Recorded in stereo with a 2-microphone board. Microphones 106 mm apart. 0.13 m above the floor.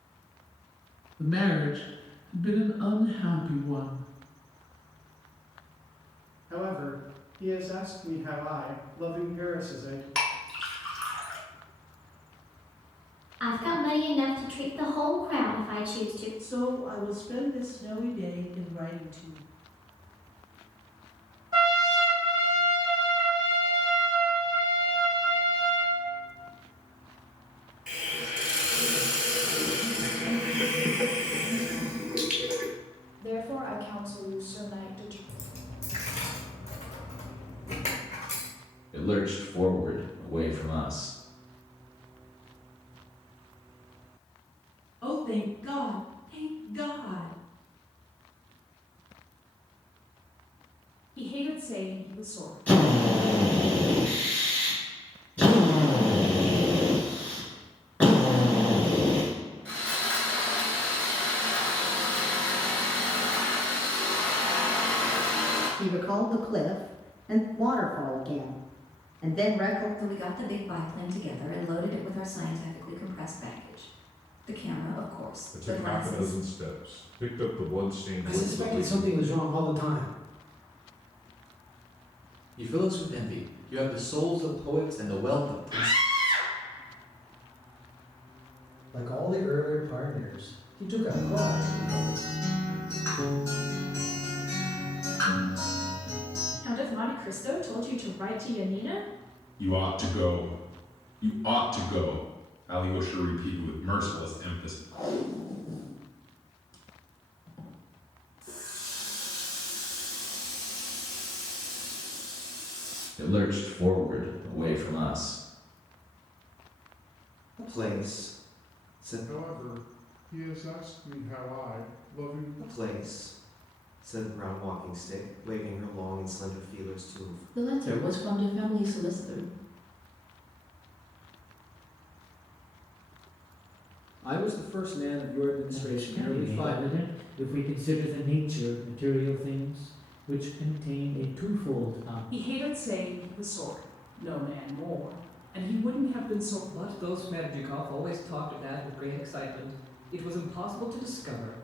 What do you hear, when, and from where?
1.2 s a woman speaking: centre (ahead or behind), 1.1 m
6.5 s a man speaking: 20° right (ahead or behind), 1.3 m
10.2 s a clink: 5° left (ahead or behind), 0.9 m
13.4 s a woman speaking: 10° right (ahead or behind), 1.3 m
16.4 s a woman speaking: 20° left (ahead or behind), 1.6 m
21.5 s a trumpet: 40° right (ahead or behind), 1.0 m
27.9 s a hiss: 10° right (ahead or behind), 0.8 m
33.2 s a woman speaking: 25° right (ahead or behind), 1.2 m
35.3 s a dropped coin: 85° left, 1.3 m
38.9 s a man speaking: 35° left (ahead or behind), 1.8 m
45.0 s a woman speaking: 10° left (ahead or behind), 1.4 m
51.2 s a woman speaking: 15° left (ahead or behind), 1.7 m
52.7 s a drill: 15° left (ahead or behind), 1.9 m
59.6 s sawing: 10° left (ahead or behind), 1.1 m
65.8 s a woman speaking: 5° left (ahead or behind), 1.2 m
70.0 s a woman speaking: 30° left (ahead or behind), 1.6 m
75.5 s a man speaking: 20° right (ahead or behind), 1.2 m
78.2 s a man speaking: 25° right (ahead or behind), 1.1 m
82.6 s a man speaking: 5° left (ahead or behind), 1.1 m
85.7 s a scream: 40° right (ahead or behind), 1.4 m
88.9 s a man speaking: 30° left (ahead or behind), 1.5 m
91.1 s a guitar: 25° left (ahead or behind), 1.4 m
96.6 s a woman speaking: 25° right (ahead or behind), 1.3 m
99.6 s a man speaking: 35° left (ahead or behind), 1.4 m
104.9 s tape being pulled: 35° left (ahead or behind), 0.6 m
108.4 s a running tap: 35° left (ahead or behind), 0.9 m
113.2 s a man speaking: 35° right (ahead or behind), 1.3 m
117.6 s a man speaking: 15° left (ahead or behind), 1.6 m
119.3 s a man speaking: 5° left (ahead or behind), 1.9 m
122.6 s a man speaking: 5° left (ahead or behind), 1.3 m
127.5 s a woman speaking: 10° right (ahead or behind), 1.4 m
134.2 s a man speaking: 20° left (ahead or behind), 1.1 m
135.7 s a man speaking: 25° left (ahead or behind), 1.4 m
142.3 s a woman speaking: 20° right (ahead or behind), 1.2 m
146.7 s a man speaking: 20° right (ahead or behind), 1.1 m